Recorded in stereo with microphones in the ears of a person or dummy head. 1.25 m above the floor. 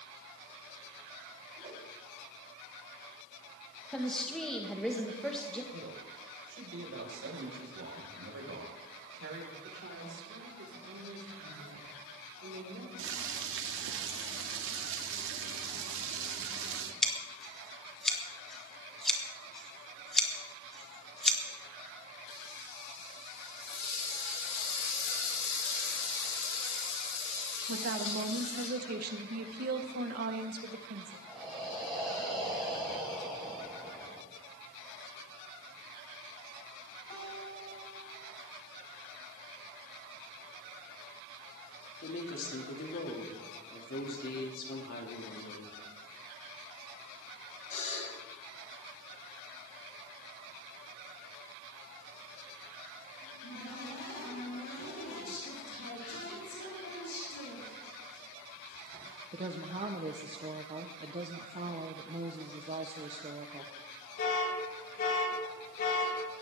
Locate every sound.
1.6 s a whoosh: 55° right (ahead or behind), 9 m
3.9 s a woman speaking: centre (ahead or behind), 1.6 m
5.7 s a man speaking: 85° right, 5 m
9.6 s a woman speaking: 80° right, 4.5 m
13.0 s boiling: 80° right, 1.8 m
17.0 s scissors: centre (ahead or behind), 2.5 m
22.3 s frying: 70° left (ahead or behind), 7 m
27.7 s a woman speaking: 60° right (ahead or behind), 1.5 m
31.3 s breathing: 5° right (ahead or behind), 9.5 m
37.1 s a guitar: 40° left (ahead or behind), 8.5 m
42.0 s a woman speaking: 55° left (ahead or behind), 2.5 m
47.7 s a buzzer: 45° left (ahead or behind), 9.5 m
53.2 s a cupboard door: 60° left (ahead or behind), 7 m
59.3 s a woman speaking: 35° right (ahead or behind), 0.9 m
64.2 s an alarm: 55° left (ahead or behind), 5.5 m